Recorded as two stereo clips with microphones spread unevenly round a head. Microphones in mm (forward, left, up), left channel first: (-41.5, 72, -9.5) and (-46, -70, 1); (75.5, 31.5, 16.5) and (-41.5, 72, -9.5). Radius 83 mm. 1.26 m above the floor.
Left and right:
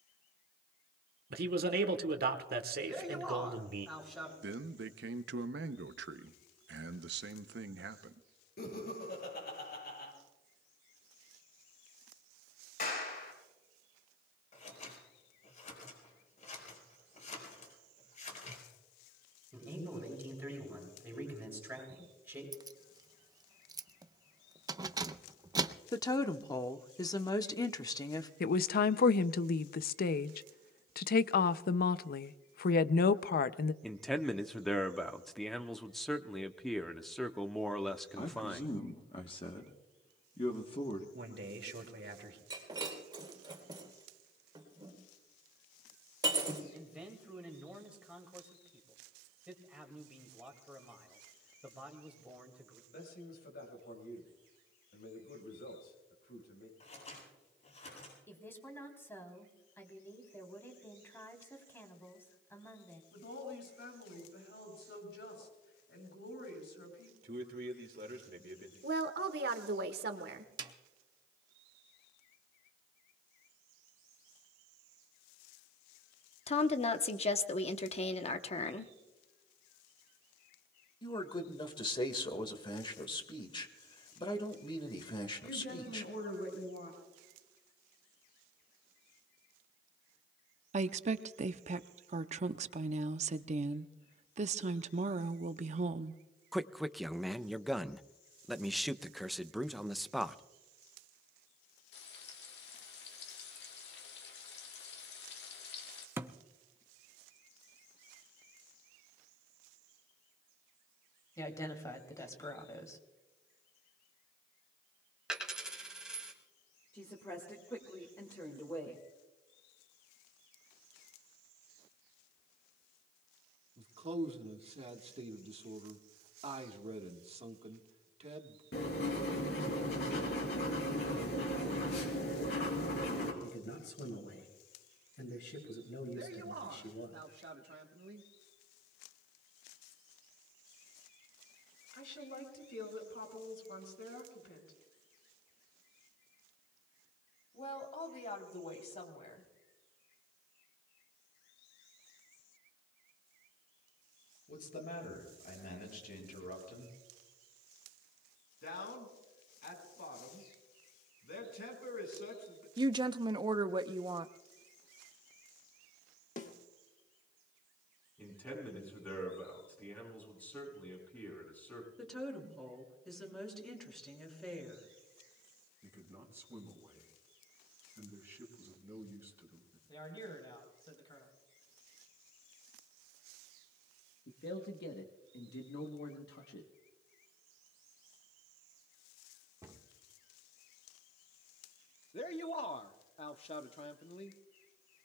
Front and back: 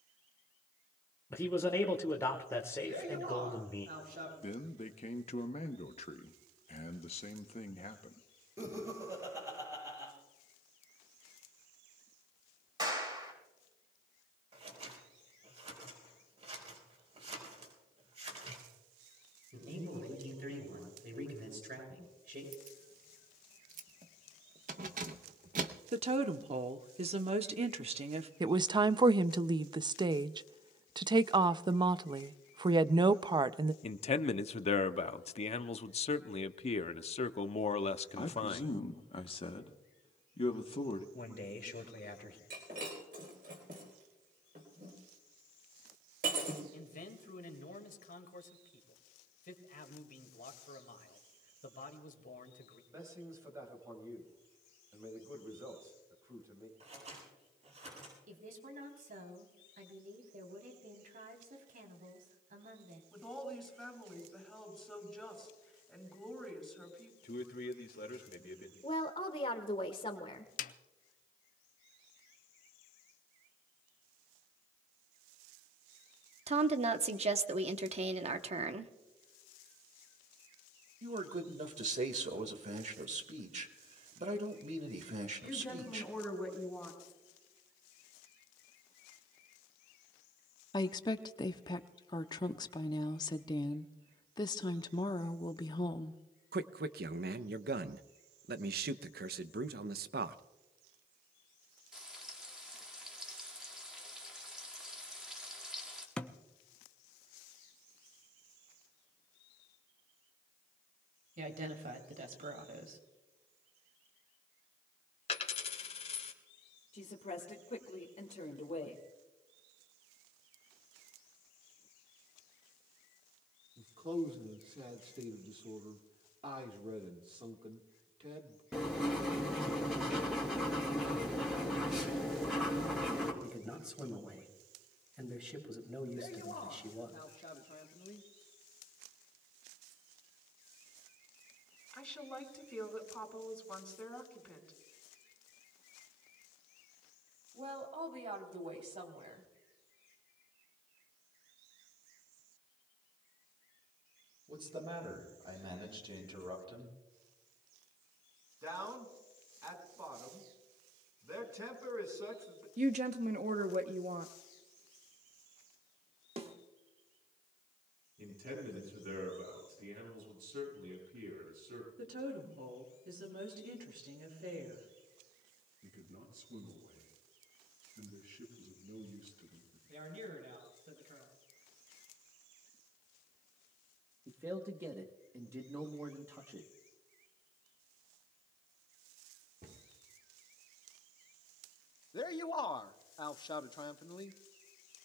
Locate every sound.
1.3 s a man speaking: 100° right, 1.2 m
2.9 s a man speaking: straight behind, 7.5 m
4.4 s a man speaking: 75° right, 0.7 m
8.6 s laughter: 95° left, 7 m
12.8 s a clap: 105° left, 4.5 m
14.5 s scissors: 125° left, 4.5 m
19.5 s a man speaking: 170° right, 9 m
22.5 s keys jangling: 155° right, 0.6 m
25.9 s a woman speaking: 150° left, 0.9 m
28.4 s a woman speaking: 105° left, 0.5 m
33.8 s a man speaking: 5° left, 0.6 m
38.2 s a man speaking: 25° left, 1.1 m
41.1 s a man speaking: 60° right, 2.5 m
42.5 s breaking glass: 155° right, 4 m
46.7 s a man speaking: 5° right, 2 m
52.9 s a man speaking: 95° left, 5 m
56.8 s scissors: 130° left, 8.5 m
58.3 s a woman speaking: 160° left, 3.5 m
63.1 s a woman speaking: 70° left, 8 m
67.2 s a man speaking: 50° right, 2 m
68.8 s a woman speaking: 85° right, 1.2 m
70.6 s a snare drum: 30° right, 0.7 m
76.5 s a woman speaking: 130° left, 1.1 m
81.0 s a man speaking: 145° left, 1.8 m
85.4 s a woman speaking: 70° left, 4.5 m
90.7 s a woman speaking: 80° right, 0.6 m
96.5 s a man speaking: straight behind, 0.6 m
101.9 s frying: 75° left, 2 m
106.2 s a thud: 60° right, 0.6 m
111.4 s a woman speaking: 155° left, 2.5 m
115.3 s a dropped coin: 10° right, 1.9 m
116.9 s a woman speaking: 15° left, 1.8 m
123.8 s a man speaking: 140° right, 1.5 m
128.7 s writing: 70° left, 4 m
133.4 s a man speaking: 80° left, 5.5 m
136.1 s a man speaking: 70° right, 1.4 m
141.9 s a woman speaking: 65° left, 5 m
147.5 s a woman speaking: 130° left, 3.5 m
154.5 s a man speaking: 110° left, 7.5 m
158.6 s a man speaking: 95° left, 6 m
162.8 s a woman speaking: 150° right, 0.8 m
166.4 s a snare drum: 120° left, 1.7 m
168.2 s a man speaking: 165° left, 8.5 m
172.0 s a woman speaking: 175° left, 6 m
175.8 s a man speaking: 165° right, 4.5 m
179.9 s a man speaking: 145° left, 4 m
184.3 s a man speaking: 90° left, 1.2 m
189.6 s a cupboard door: 160° right, 1.6 m
192.1 s a man speaking: 40° left, 0.8 m